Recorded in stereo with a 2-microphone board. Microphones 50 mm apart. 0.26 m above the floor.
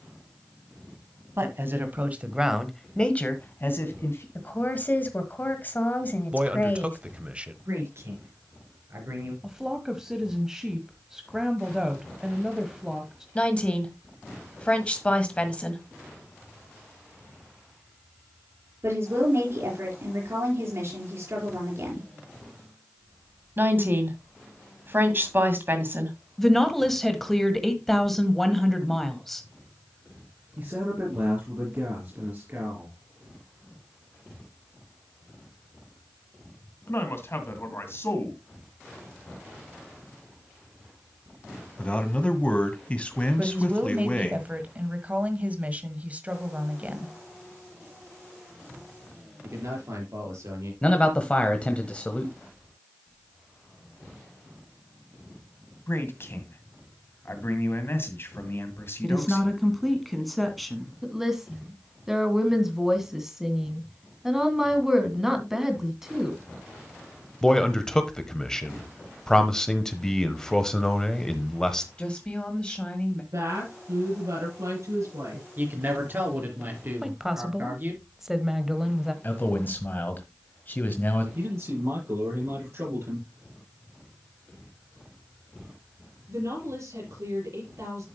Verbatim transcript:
But as it approached the ground, nature, as if in The choruses were choric songs in its Boy praise. undertook the commission. Great king, I bring you. A flock of citizen sheep scrambled out, and another flock. nineteen. French spiced venison. But his will made the effort, and recalling his mission, he struggled on again. nineteen. French spiced venison. The Nautilus had cleared eight thousand one hundred miles. He sat up at last with a gasp and a scowl. And I must have that on my soul. Without another word, he swam but swiftly his will away. Made the effort, and recalling his mission, he struggled on again. He did not find fault with Sonia. None about the fire attempted to salute. Great king, I bring you a message from the Empress Eudoxia. It is not a complete conception. But listen, there are women's voices singing, and on my word, not badly too. Boy undertook the commission, promising to be in Frosinone in less... Just beyond the shining... Back flew the butterfly to his wife. You can never tell what it might do. Quite possible, argued, said Magdalene with a... Ethelwyn smiled. She was now at... He didn't see Michael, or he might have troubled him. The Nautilus had cleared eight thousand...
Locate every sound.
1.4 s a man speaking: 50° right (ahead or behind), 1.8 m; by 4.2 s 50° left (ahead or behind), 2 m
4.3 s a woman speaking: 35° left (ahead or behind), 1.5 m
6.3 s a man speaking: 25° right (ahead or behind), 0.9 m
7.7 s a man speaking: 60° right (ahead or behind), 4.5 m
9.4 s a woman speaking: 10° right (ahead or behind), 1.1 m
13.3 s a woman speaking: 20° left (ahead or behind), 1.7 m
18.8 s a woman speaking: 60° right (ahead or behind), 5 m
23.6 s a woman speaking: 45° right (ahead or behind), 2 m
26.4 s a woman speaking: 5° left (ahead or behind), 1.6 m
30.6 s a man speaking: 35° right (ahead or behind), 4 m
36.9 s a man speaking: 50° left (ahead or behind), 1.9 m
41.8 s a man speaking: 25° left (ahead or behind), 1.6 m
43.4 s a woman speaking: 30° right (ahead or behind), 1.5 m
49.4 s a man speaking: 70° right (ahead or behind), 4.5 m
50.8 s a man speaking: 20° left (ahead or behind), 1.2 m
55.9 s a man speaking: 45° left (ahead or behind), 1.9 m
59.0 s a woman speaking: centre (ahead or behind), 2.5 m
61.0 s a woman speaking: 10° right (ahead or behind), 2 m
67.4 s a man speaking: 10° left (ahead or behind), 1.1 m
72.0 s a woman speaking: 20° left (ahead or behind), 1.7 m
73.3 s a woman speaking: 75° right (ahead or behind), 6.5 m
75.6 s a man speaking: 40° right (ahead or behind), 4 m
77.0 s a woman speaking: 10° right (ahead or behind), 1.1 m
79.2 s a man speaking: 35° left (ahead or behind), 1.2 m
81.3 s a man speaking: 55° right (ahead or behind), 6.5 m
86.3 s a woman speaking: 75° right (ahead or behind), 6.5 m